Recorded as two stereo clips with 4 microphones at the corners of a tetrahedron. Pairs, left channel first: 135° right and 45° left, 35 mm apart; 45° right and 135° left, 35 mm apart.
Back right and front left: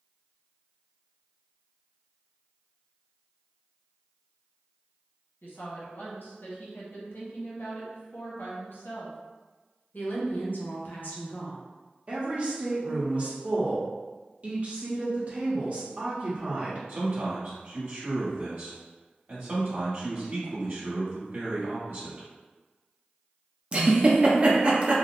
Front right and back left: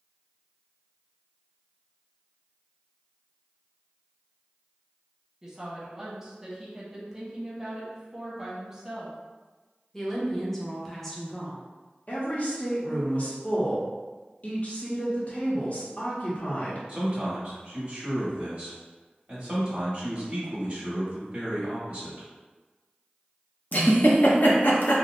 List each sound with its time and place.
5.4 s a woman speaking: 150° right, 1.0 m
9.9 s a woman speaking: 125° right, 0.8 m
12.1 s a woman speaking: straight ahead, 0.8 m
16.9 s a man speaking: 65° left, 1.3 m
23.7 s a giggle: 15° right, 0.6 m